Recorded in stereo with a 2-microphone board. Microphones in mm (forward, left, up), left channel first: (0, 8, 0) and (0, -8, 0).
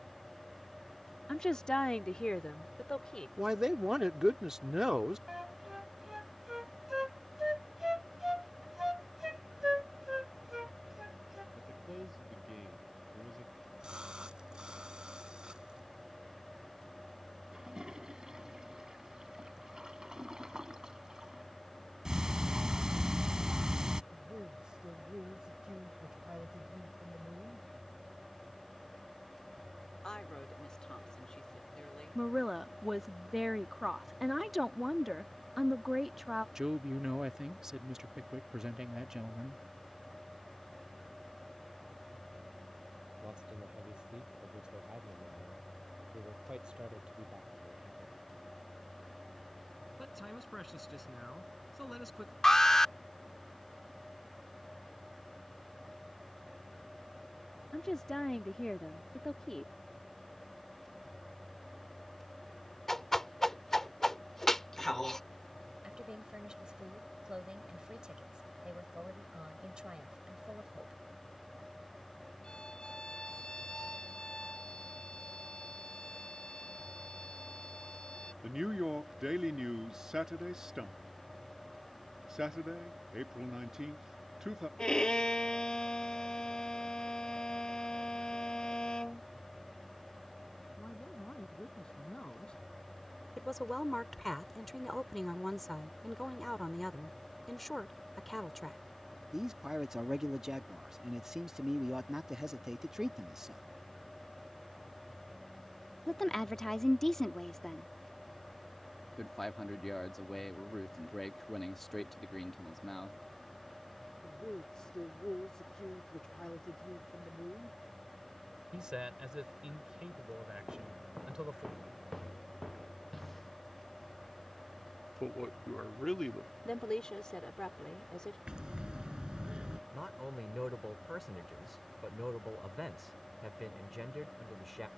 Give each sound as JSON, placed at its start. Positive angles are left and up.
{"t": 1.3, "sound": "a woman speaking", "side_deg": 45}
{"t": 3.4, "sound": "a man speaking", "side_deg": -30}
{"t": 5.3, "sound": "a flute", "side_deg": -25}
{"t": 11.6, "sound": "a man speaking", "side_deg": 5}
{"t": 13.6, "sound": "a splash", "side_deg": -70}
{"t": 17.5, "sound": "a toilet flushing", "side_deg": -55}
{"t": 22.1, "sound": "ticking", "side_deg": -45}
{"t": 24.1, "sound": "a man speaking", "side_deg": -65}
{"t": 30.0, "sound": "a woman speaking", "side_deg": 55}
{"t": 32.1, "sound": "a woman speaking", "side_deg": -5}
{"t": 36.5, "sound": "a man speaking", "side_deg": -35}
{"t": 43.2, "sound": "a man speaking", "side_deg": -80}
{"t": 50.0, "sound": "a man speaking", "side_deg": 0}
{"t": 52.4, "sound": "an alarm", "side_deg": 40}
{"t": 57.7, "sound": "a woman speaking", "side_deg": 30}
{"t": 62.9, "sound": "a whoosh", "side_deg": 20}
{"t": 65.8, "sound": "a woman speaking", "side_deg": -65}
{"t": 72.4, "sound": "a violin", "side_deg": 80}
{"t": 78.4, "sound": "a man speaking", "side_deg": -30}
{"t": 84.8, "sound": "a violin", "side_deg": 60}
{"t": 90.8, "sound": "a man speaking", "side_deg": 80}
{"t": 93.4, "sound": "a woman speaking", "side_deg": 10}
{"t": 99.3, "sound": "a man speaking", "side_deg": -25}
{"t": 106.1, "sound": "a woman speaking", "side_deg": 25}
{"t": 109.2, "sound": "a man speaking", "side_deg": 20}
{"t": 114.2, "sound": "a man speaking", "side_deg": 50}
{"t": 118.7, "sound": "a man speaking", "side_deg": -55}
{"t": 120.7, "sound": "footsteps", "side_deg": 0}
{"t": 125.2, "sound": "a man speaking", "side_deg": 40}
{"t": 126.7, "sound": "a woman speaking", "side_deg": 60}
{"t": 128.5, "sound": "breathing", "side_deg": -80}
{"t": 129.9, "sound": "a man speaking", "side_deg": -5}